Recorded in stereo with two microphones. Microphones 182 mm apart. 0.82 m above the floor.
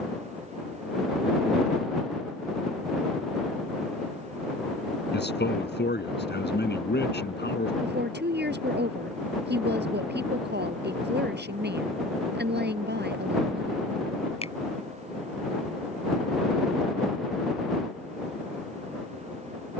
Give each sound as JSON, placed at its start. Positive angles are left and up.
{"t": 5.1, "sound": "a man speaking", "side_deg": 70}
{"t": 7.8, "sound": "a woman speaking", "side_deg": -65}
{"t": 14.4, "sound": "a finger snap", "side_deg": 35}